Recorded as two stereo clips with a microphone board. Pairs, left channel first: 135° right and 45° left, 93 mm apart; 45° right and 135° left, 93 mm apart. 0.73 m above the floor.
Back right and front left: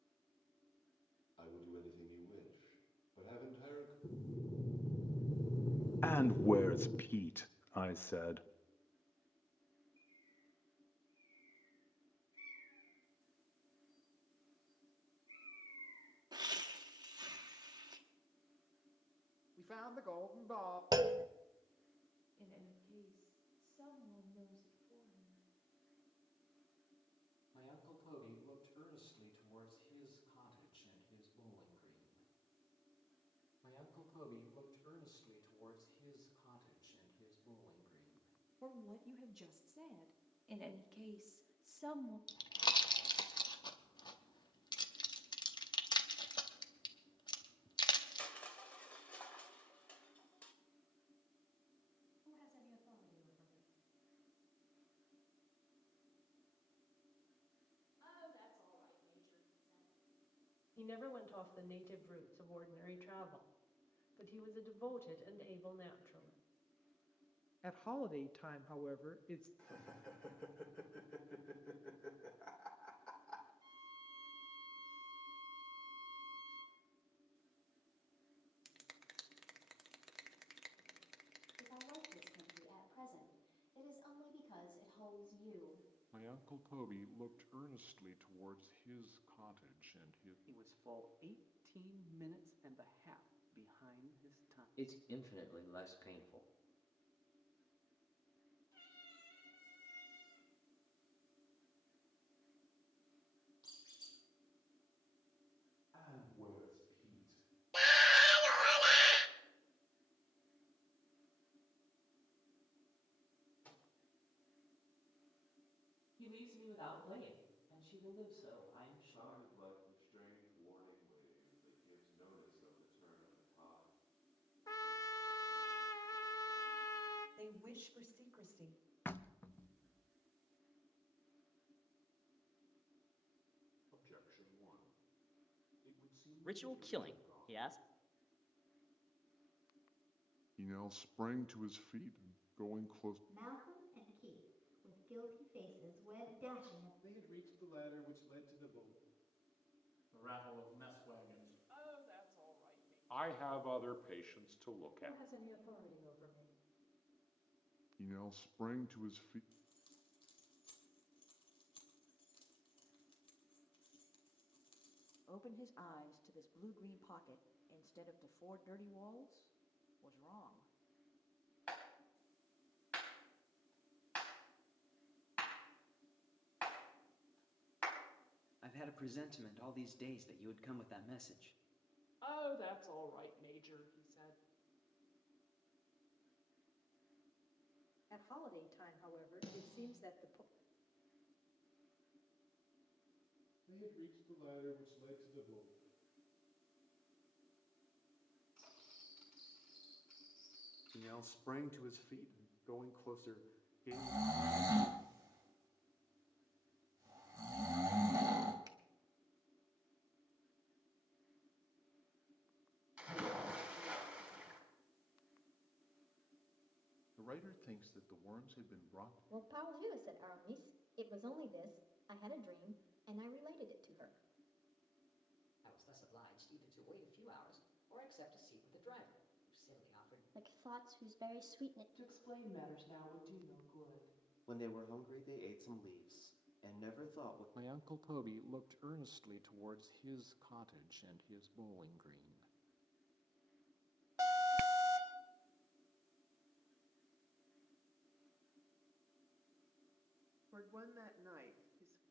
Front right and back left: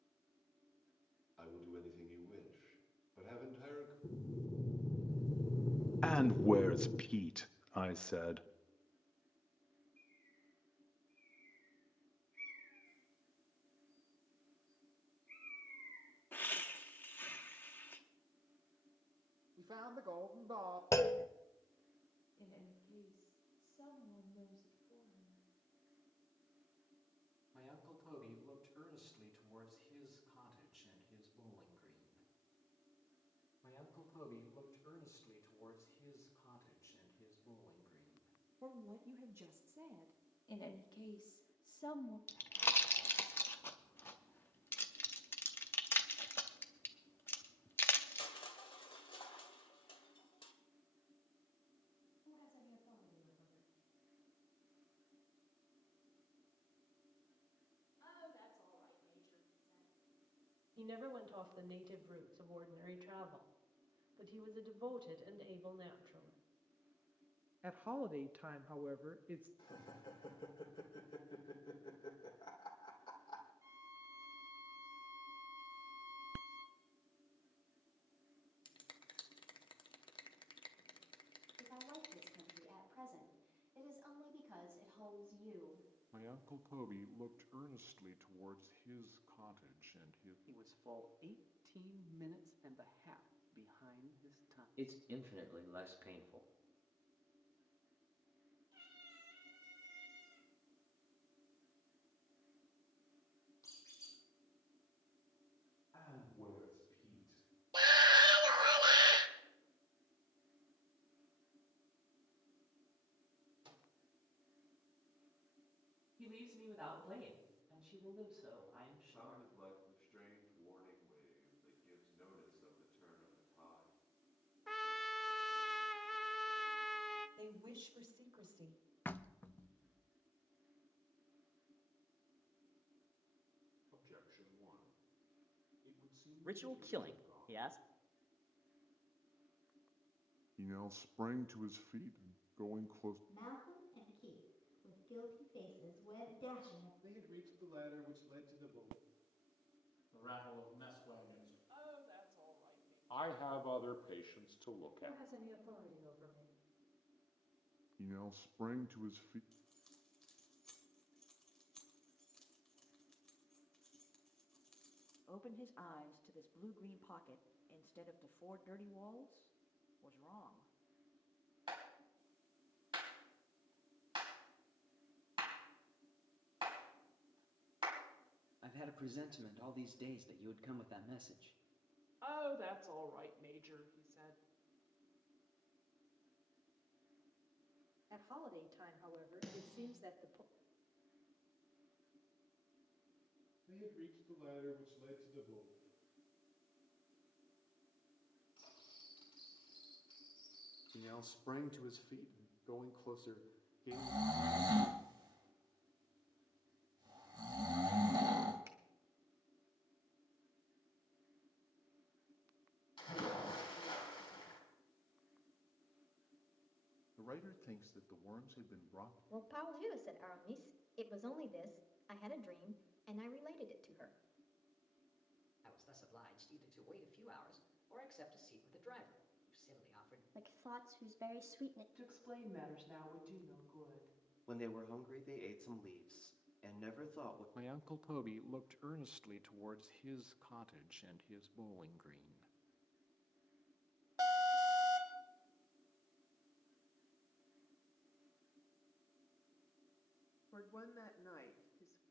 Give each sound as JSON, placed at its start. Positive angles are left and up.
{"t": 1.4, "sound": "a man speaking", "azimuth_deg": -135, "distance_m": 5.0}
{"t": 4.0, "sound": "breathing", "azimuth_deg": -90, "distance_m": 0.9}
{"t": 6.0, "sound": "a man speaking", "azimuth_deg": -110, "distance_m": 0.5}
{"t": 10.0, "sound": "a bird", "azimuth_deg": -120, "distance_m": 5.5}
{"t": 16.3, "sound": "laughter", "azimuth_deg": 20, "distance_m": 1.2}
{"t": 19.6, "sound": "a man speaking", "azimuth_deg": 135, "distance_m": 0.9}
{"t": 20.9, "sound": "a clunk", "azimuth_deg": 10, "distance_m": 0.7}
{"t": 22.4, "sound": "a woman speaking", "azimuth_deg": -60, "distance_m": 3.0}
{"t": 27.5, "sound": "a man speaking", "azimuth_deg": -140, "distance_m": 6.0}
{"t": 33.6, "sound": "a man speaking", "azimuth_deg": -95, "distance_m": 4.0}
{"t": 38.6, "sound": "a woman speaking", "azimuth_deg": 125, "distance_m": 1.1}
{"t": 40.5, "sound": "a woman speaking", "azimuth_deg": -40, "distance_m": 1.7}
{"t": 42.3, "sound": "a pop", "azimuth_deg": -105, "distance_m": 0.8}
{"t": 48.2, "sound": "crushing", "azimuth_deg": -60, "distance_m": 1.2}
{"t": 52.2, "sound": "a woman speaking", "azimuth_deg": -45, "distance_m": 6.0}
{"t": 58.0, "sound": "a woman speaking", "azimuth_deg": -90, "distance_m": 9.0}
{"t": 60.8, "sound": "a woman speaking", "azimuth_deg": 165, "distance_m": 2.5}
{"t": 67.6, "sound": "a woman speaking", "azimuth_deg": 165, "distance_m": 0.7}
{"t": 69.6, "sound": "laughter", "azimuth_deg": -55, "distance_m": 3.0}
{"t": 73.6, "sound": "a violin", "azimuth_deg": 80, "distance_m": 1.4}
{"t": 78.7, "sound": "a finger snap", "azimuth_deg": -40, "distance_m": 0.9}
{"t": 81.6, "sound": "a woman speaking", "azimuth_deg": -160, "distance_m": 4.0}
{"t": 86.1, "sound": "a man speaking", "azimuth_deg": 105, "distance_m": 0.8}
{"t": 90.5, "sound": "a man speaking", "azimuth_deg": 100, "distance_m": 1.3}
{"t": 94.8, "sound": "a man speaking", "azimuth_deg": -170, "distance_m": 1.6}
{"t": 98.7, "sound": "a cat meowing", "azimuth_deg": 170, "distance_m": 8.5}
{"t": 103.6, "sound": "a squeak", "azimuth_deg": -95, "distance_m": 5.5}
{"t": 105.9, "sound": "a man speaking", "azimuth_deg": -85, "distance_m": 8.0}
{"t": 107.7, "sound": "a shout", "azimuth_deg": 135, "distance_m": 1.1}
{"t": 113.6, "sound": "a microwave", "azimuth_deg": 155, "distance_m": 1.9}
{"t": 116.2, "sound": "a woman speaking", "azimuth_deg": -145, "distance_m": 5.5}
{"t": 118.9, "sound": "a man speaking", "azimuth_deg": -120, "distance_m": 6.5}
{"t": 124.7, "sound": "a trumpet", "azimuth_deg": -135, "distance_m": 0.7}
{"t": 127.4, "sound": "a woman speaking", "azimuth_deg": 115, "distance_m": 3.0}
{"t": 129.1, "sound": "knocking", "azimuth_deg": -90, "distance_m": 0.5}
{"t": 133.9, "sound": "a man speaking", "azimuth_deg": 165, "distance_m": 7.5}
{"t": 136.4, "sound": "a man speaking", "azimuth_deg": 140, "distance_m": 0.8}
{"t": 140.6, "sound": "a man speaking", "azimuth_deg": 120, "distance_m": 0.5}
{"t": 143.3, "sound": "a woman speaking", "azimuth_deg": -25, "distance_m": 3.0}
{"t": 147.0, "sound": "a man speaking", "azimuth_deg": 170, "distance_m": 8.0}
{"t": 150.1, "sound": "a man speaking", "azimuth_deg": -75, "distance_m": 6.5}
{"t": 151.7, "sound": "a woman speaking", "azimuth_deg": 125, "distance_m": 4.0}
{"t": 153.1, "sound": "a man speaking", "azimuth_deg": -55, "distance_m": 1.0}
{"t": 155.0, "sound": "a woman speaking", "azimuth_deg": -170, "distance_m": 9.5}
{"t": 158.0, "sound": "a man speaking", "azimuth_deg": 165, "distance_m": 0.5}
{"t": 159.5, "sound": "keys jangling", "azimuth_deg": -130, "distance_m": 2.5}
{"t": 165.3, "sound": "a woman speaking", "azimuth_deg": -100, "distance_m": 1.0}
{"t": 171.7, "sound": "a clap", "azimuth_deg": 155, "distance_m": 4.5}
{"t": 178.6, "sound": "a man speaking", "azimuth_deg": 145, "distance_m": 1.0}
{"t": 182.2, "sound": "a woman speaking", "azimuth_deg": -165, "distance_m": 2.0}
{"t": 188.1, "sound": "a woman speaking", "azimuth_deg": 180, "distance_m": 2.0}
{"t": 189.4, "sound": "a snare drum", "azimuth_deg": -130, "distance_m": 2.5}
{"t": 193.7, "sound": "a man speaking", "azimuth_deg": -150, "distance_m": 4.5}
{"t": 198.6, "sound": "cutlery clinking", "azimuth_deg": -50, "distance_m": 5.5}
{"t": 200.9, "sound": "a man speaking", "azimuth_deg": -70, "distance_m": 1.4}
{"t": 203.9, "sound": "snoring", "azimuth_deg": 100, "distance_m": 2.5}
{"t": 208.7, "sound": "a finger snap", "azimuth_deg": 85, "distance_m": 2.0}
{"t": 213.0, "sound": "a splash", "azimuth_deg": -30, "distance_m": 3.5}
{"t": 217.2, "sound": "a man speaking", "azimuth_deg": -75, "distance_m": 1.1}
{"t": 219.3, "sound": "a woman speaking", "azimuth_deg": 45, "distance_m": 1.5}
{"t": 225.6, "sound": "a man speaking", "azimuth_deg": -125, "distance_m": 3.0}
{"t": 230.3, "sound": "a woman speaking", "azimuth_deg": 85, "distance_m": 1.3}
{"t": 231.9, "sound": "a woman speaking", "azimuth_deg": -150, "distance_m": 5.5}
{"t": 234.5, "sound": "a man speaking", "azimuth_deg": -120, "distance_m": 1.7}
{"t": 237.6, "sound": "a man speaking", "azimuth_deg": 60, "distance_m": 0.6}
{"t": 244.2, "sound": "an alarm", "azimuth_deg": 95, "distance_m": 1.5}
{"t": 250.5, "sound": "a woman speaking", "azimuth_deg": -5, "distance_m": 1.4}